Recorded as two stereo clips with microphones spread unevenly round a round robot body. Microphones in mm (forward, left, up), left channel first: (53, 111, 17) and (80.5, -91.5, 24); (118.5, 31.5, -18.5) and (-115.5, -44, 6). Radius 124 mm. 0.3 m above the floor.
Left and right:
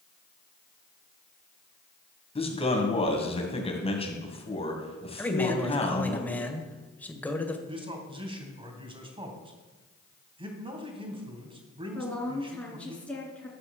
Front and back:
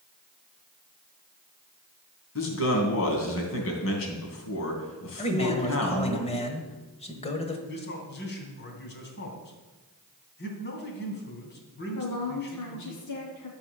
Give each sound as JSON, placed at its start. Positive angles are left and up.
{"t": 2.4, "sound": "a man speaking", "azimuth_deg": 40, "distance_m": 2.5}
{"t": 5.2, "sound": "a man speaking", "azimuth_deg": 25, "distance_m": 1.3}
{"t": 7.7, "sound": "a man speaking", "azimuth_deg": -20, "distance_m": 2.5}
{"t": 11.9, "sound": "a woman speaking", "azimuth_deg": 15, "distance_m": 3.0}